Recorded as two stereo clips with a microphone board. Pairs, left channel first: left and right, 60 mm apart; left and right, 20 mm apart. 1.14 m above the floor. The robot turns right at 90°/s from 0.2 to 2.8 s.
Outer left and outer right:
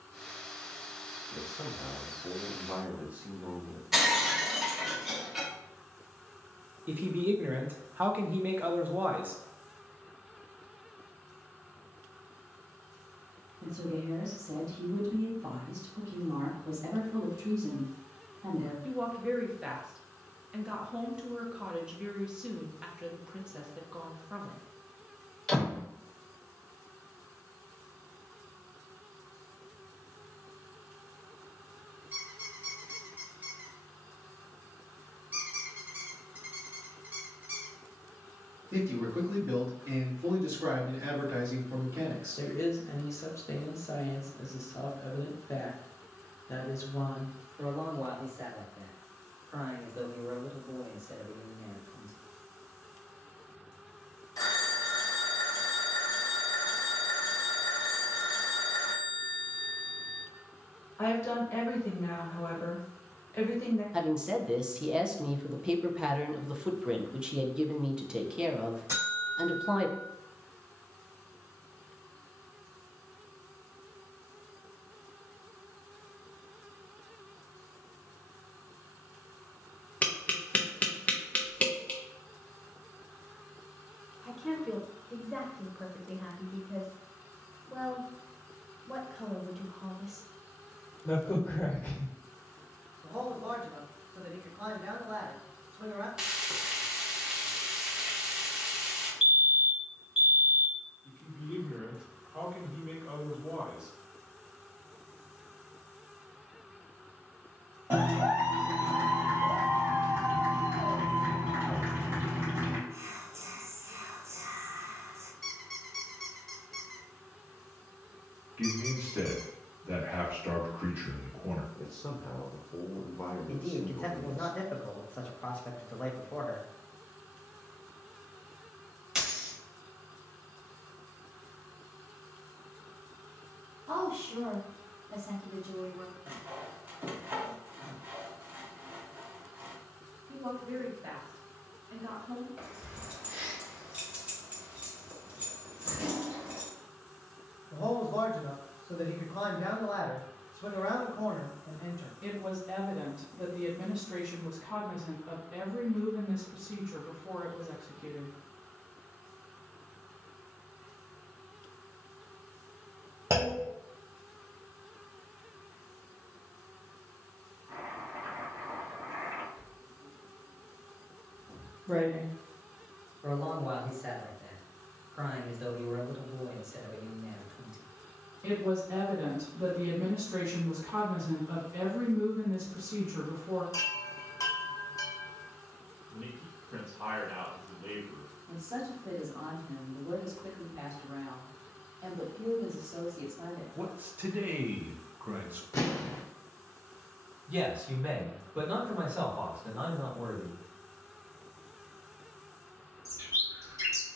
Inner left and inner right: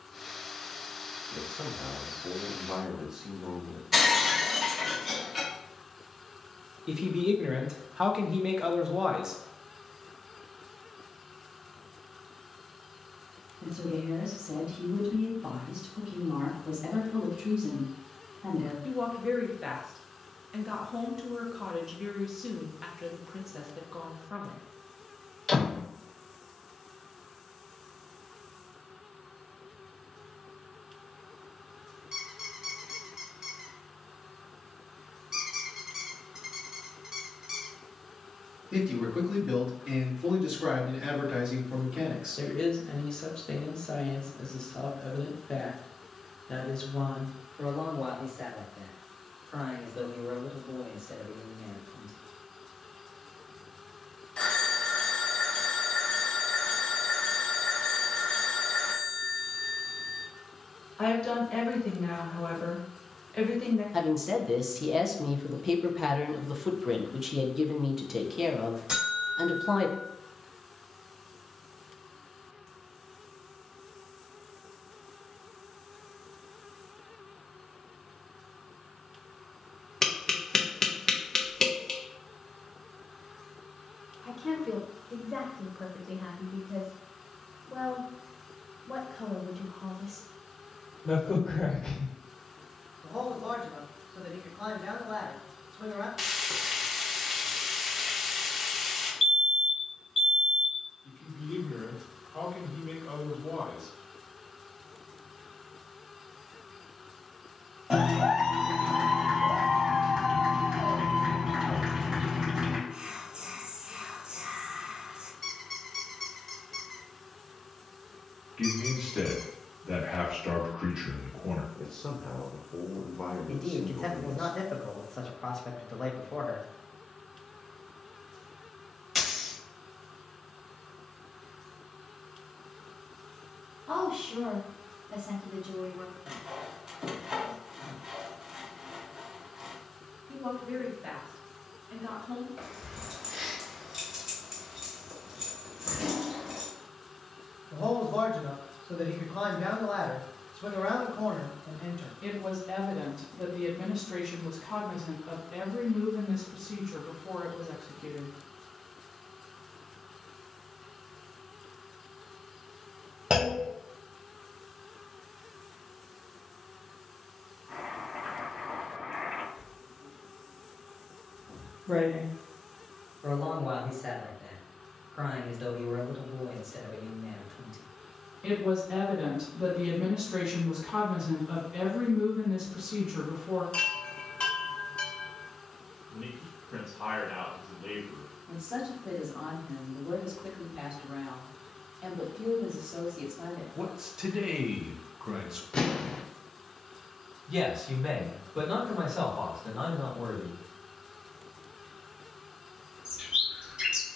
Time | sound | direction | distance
1.3 | a man speaking | 75° left | 0.9 m
3.9 | breaking glass | 5° right (ahead or behind) | 0.8 m
6.9 | a man speaking | 30° right (ahead or behind) | 0.6 m
13.6 | a woman speaking | 80° right | 1.7 m
18.8 | a woman speaking | 15° right (ahead or behind) | 0.8 m
25.5 | a door slam | 10° left (ahead or behind) | 1.1 m
32.1 | a squeak | 30° right (ahead or behind) | 0.6 m
38.7 | a man speaking | 65° right (ahead or behind) | 1.8 m
42.4 | a woman speaking | 50° left (ahead or behind) | 0.9 m
47.6 | a man speaking | 50° right (ahead or behind) | 1.6 m
54.4 | a phone ringing | 70° left (ahead or behind) | 0.6 m
61.0 | a woman speaking | 50° left (ahead or behind) | 1.1 m
63.9 | a woman speaking | 15° right (ahead or behind) | 0.5 m
68.9 | a buzzer | 50° right (ahead or behind) | 1.7 m
80.0 | tapping | 25° left (ahead or behind) | 0.6 m
84.2 | a woman speaking | centre (ahead or behind) | 0.5 m
91.0 | a crack | 35° left (ahead or behind) | 1.3 m
93.0 | a man speaking | 35° right (ahead or behind) | 1.1 m
96.2 | frying | 10° right (ahead or behind) | 0.7 m
99.2 | a fire alarm | 10° right (ahead or behind) | 1.0 m
101.0 | a man speaking | 20° right (ahead or behind) | 1.3 m
107.9 | a clap | 50° right (ahead or behind) | 1.4 m
112.9 | whispering | 50° right (ahead or behind) | 0.5 m
115.4 | a squeak | 5° left (ahead or behind) | 0.6 m
118.6 | a man speaking | 40° right (ahead or behind) | 1.2 m
121.8 | a man speaking | 35° left (ahead or behind) | 0.6 m
123.5 | a man speaking | 25° left (ahead or behind) | 0.8 m
129.2 | a dropped coin | 10° right (ahead or behind) | 1.2 m
133.9 | a woman speaking | 50° right (ahead or behind) | 1.4 m
136.3 | sawing | 35° right (ahead or behind) | 0.6 m
140.3 | a woman speaking | 65° right (ahead or behind) | 1.2 m
142.6 | keys jangling | 30° right (ahead or behind) | 1.5 m
147.7 | a man speaking | 65° left (ahead or behind) | 1.0 m
152.2 | a woman speaking | 25° right (ahead or behind) | 1.0 m
163.3 | a clunk | 50° right (ahead or behind) | 0.9 m
167.7 | chopping | 70° right (ahead or behind) | 1.1 m
169.6 | writing | 20° right (ahead or behind) | 0.8 m
173.2 | a man speaking | 15° right (ahead or behind) | 1.2 m
178.4 | a woman speaking | 50° right (ahead or behind) | 1.1 m
183.7 | a chime | 70° left (ahead or behind) | 0.6 m
186.1 | a man speaking | 25° right (ahead or behind) | 1.3 m
188.5 | a woman speaking | 70° right (ahead or behind) | 1.5 m
193.8 | a man speaking | 30° right (ahead or behind) | 0.6 m
195.7 | an explosion | 60° left (ahead or behind) | 0.7 m
197.5 | a man speaking | 25° right (ahead or behind) | 1.2 m
203.1 | a bird | 75° right (ahead or behind) | 1.7 m